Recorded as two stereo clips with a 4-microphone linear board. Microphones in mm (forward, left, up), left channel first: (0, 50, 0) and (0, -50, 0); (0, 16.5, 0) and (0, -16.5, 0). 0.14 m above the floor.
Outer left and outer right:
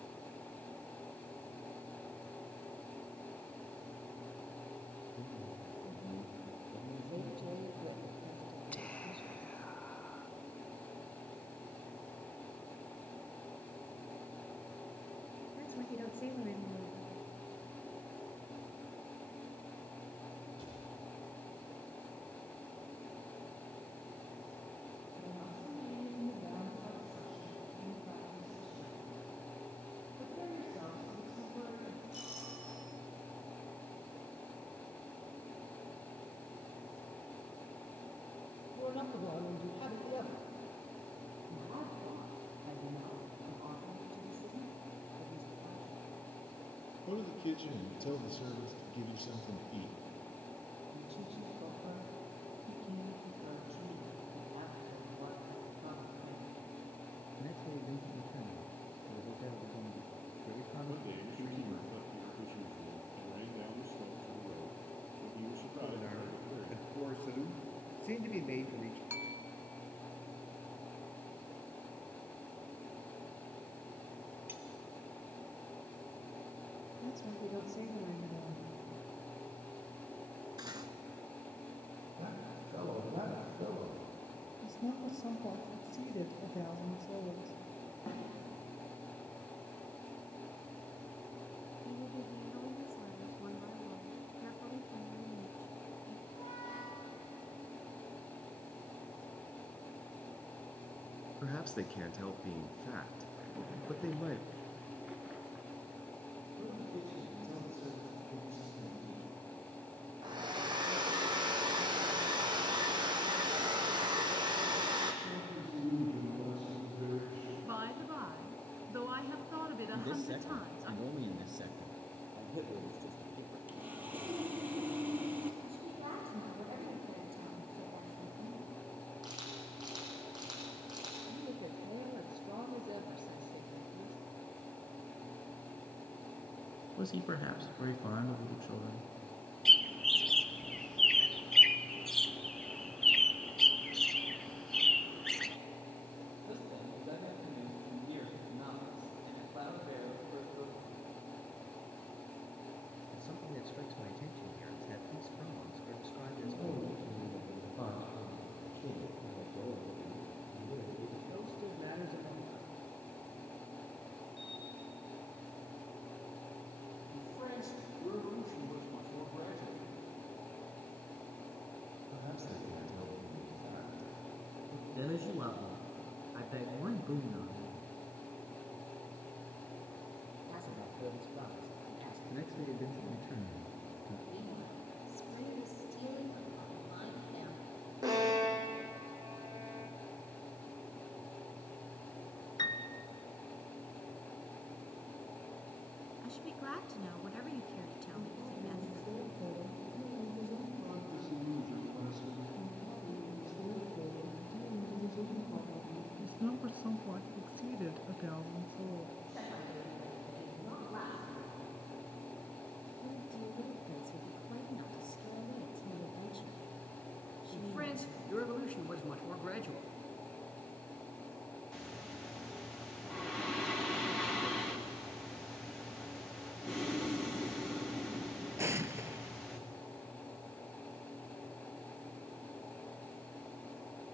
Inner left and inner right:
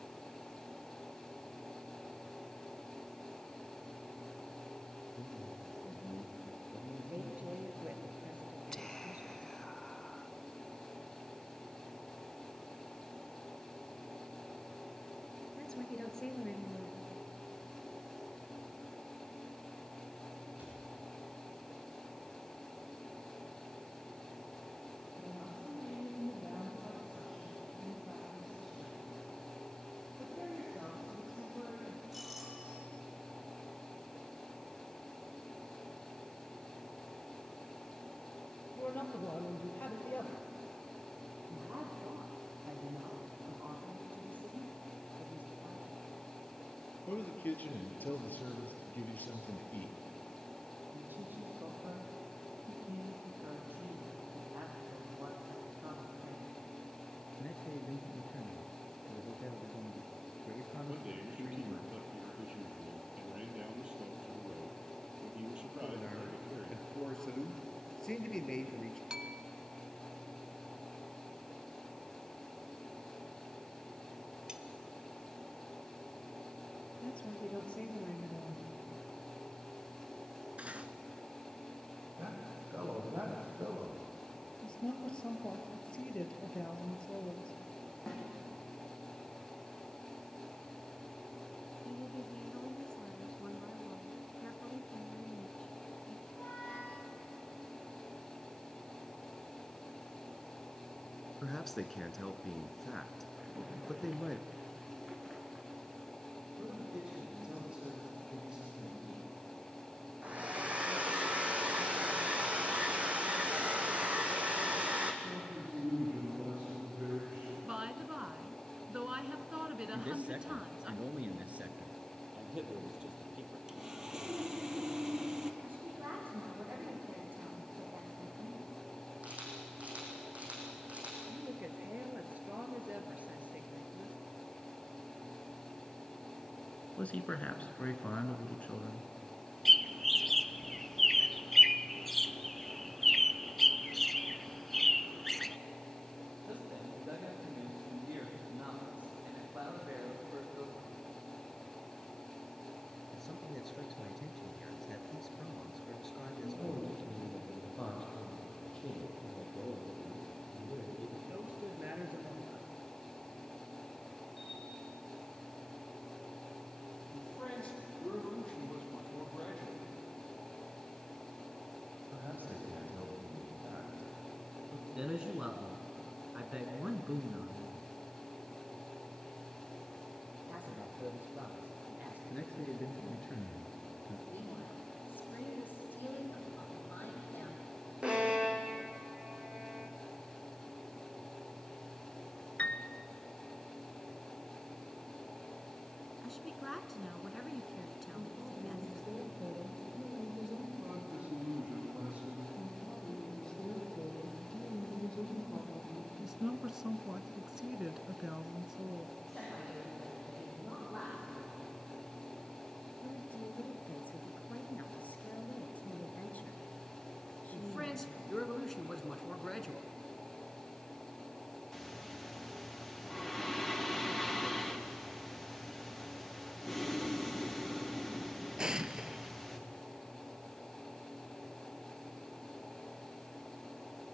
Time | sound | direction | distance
5.2 | a man speaking | 30° left (ahead or behind) | 3 m
7.1 | a woman speaking | 50° right (ahead or behind) | 2.5 m
8.7 | whispering | 15° left (ahead or behind) | 1.3 m
15.6 | a woman speaking | 20° left (ahead or behind) | 2.5 m
20.6 | a cupboard door | 50° right (ahead or behind) | 9.5 m
25.2 | a woman speaking | 5° left (ahead or behind) | 4 m
32.1 | a doorbell | 10° right (ahead or behind) | 5.5 m
38.8 | a man speaking | 60° left (ahead or behind) | 3.5 m
41.5 | a woman speaking | 65° right (ahead or behind) | 4.5 m
47.1 | a man speaking | 60° left (ahead or behind) | 3 m
50.9 | a man speaking | 75° right (ahead or behind) | 5 m
57.4 | a man speaking | 35° left (ahead or behind) | 1.9 m
60.9 | a man speaking | 25° right (ahead or behind) | 3 m
65.8 | a man speaking | 15° left (ahead or behind) | 2.5 m
69.1 | a bell | 25° right (ahead or behind) | 1.2 m
74.5 | cutlery clinking | 20° right (ahead or behind) | 1.7 m
77.0 | a woman speaking | 35° left (ahead or behind) | 3 m
80.6 | cutlery clinking | 45° right (ahead or behind) | 1.1 m
82.2 | a man speaking | 65° right (ahead or behind) | 6.5 m
84.6 | a woman speaking | 30° left (ahead or behind) | 3 m
88.1 | a snare drum | 20° left (ahead or behind) | 9.5 m
91.8 | a woman speaking | 25° left (ahead or behind) | 1.3 m
96.3 | a squeak | 55° left (ahead or behind) | 7 m
101.4 | a man speaking | 10° left (ahead or behind) | 1.4 m
103.4 | a splash | 5° right (ahead or behind) | 2.5 m
106.6 | a man speaking | 25° right (ahead or behind) | 6.5 m
110.2 | a hair dryer | 45° right (ahead or behind) | 3 m
115.2 | a man speaking | 40° right (ahead or behind) | 8 m
117.6 | a woman speaking | 25° right (ahead or behind) | 1.3 m
119.9 | a man speaking | 45° right (ahead or behind) | 1.7 m
122.3 | a man speaking | 30° right (ahead or behind) | 3 m
123.7 | sawing | 15° right (ahead or behind) | 1.9 m
125.6 | a woman speaking | 60° right (ahead or behind) | 8.5 m
129.2 | a camera shutter | 40° right (ahead or behind) | 8 m
131.3 | a woman speaking | 45° right (ahead or behind) | 2.5 m
137.0 | a man speaking | 45° left (ahead or behind) | 1.8 m
139.7 | a bird | 5° left (ahead or behind) | 0.5 m
146.5 | a man speaking | 45° right (ahead or behind) | 7 m
153.1 | a man speaking | 10° left (ahead or behind) | 2.5 m
156.4 | a man speaking | 20° left (ahead or behind) | 5.5 m
161.3 | a man speaking | 45° right (ahead or behind) | 2.5 m
164.4 | a camera shutter | centre (ahead or behind) | 7.5 m
167.1 | a man speaking | 30° left (ahead or behind) | 6 m
172.1 | a man speaking | 80° right | 7.5 m
174.9 | a man speaking | 25° right (ahead or behind) | 1.9 m
180.5 | a man speaking | 60° right (ahead or behind) | 4 m
182.3 | a man speaking | 30° left (ahead or behind) | 3 m
184.3 | a woman speaking | 70° left (ahead or behind) | 5.5 m
188.0 | a violin | 35° right (ahead or behind) | 2.5 m
192.6 | a piano | 45° left (ahead or behind) | 1.2 m
196.2 | a woman speaking | 5° left (ahead or behind) | 1.4 m
198.1 | a woman speaking | 30° right (ahead or behind) | 5 m
200.8 | a man speaking | 40° right (ahead or behind) | 5 m
202.6 | a woman speaking | 30° left (ahead or behind) | 6 m
206.2 | a woman speaking | 15° right (ahead or behind) | 1.3 m
209.2 | a woman speaking | 5° left (ahead or behind) | 7.5 m
213.0 | a woman speaking | 50° left (ahead or behind) | 2.5 m
217.5 | a man speaking | 10° left (ahead or behind) | 1.9 m
221.7 | breathing | 5° left (ahead or behind) | 4 m
228.6 | an explosion | 25° right (ahead or behind) | 0.6 m